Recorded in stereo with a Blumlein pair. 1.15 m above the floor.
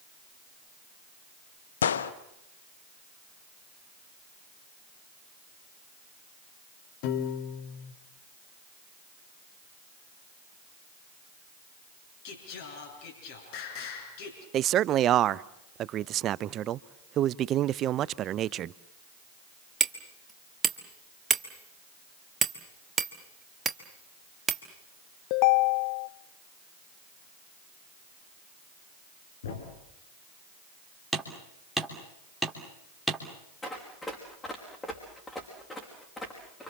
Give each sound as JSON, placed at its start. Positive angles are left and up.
{"t": 1.8, "sound": "a gunshot", "azimuth_deg": 65, "distance_m": 1.1}
{"t": 7.0, "sound": "a piano", "azimuth_deg": 45, "distance_m": 1.8}
{"t": 12.2, "sound": "singing", "azimuth_deg": 45, "distance_m": 7.0}
{"t": 14.5, "sound": "a man speaking", "azimuth_deg": -30, "distance_m": 0.6}
{"t": 19.8, "sound": "hammering", "azimuth_deg": -15, "distance_m": 1.5}
{"t": 25.3, "sound": "a ringtone", "azimuth_deg": 45, "distance_m": 0.6}
{"t": 29.4, "sound": "a thud", "azimuth_deg": 60, "distance_m": 4.0}
{"t": 31.1, "sound": "hammering", "azimuth_deg": -5, "distance_m": 3.5}
{"t": 33.6, "sound": "running footsteps", "azimuth_deg": 10, "distance_m": 5.5}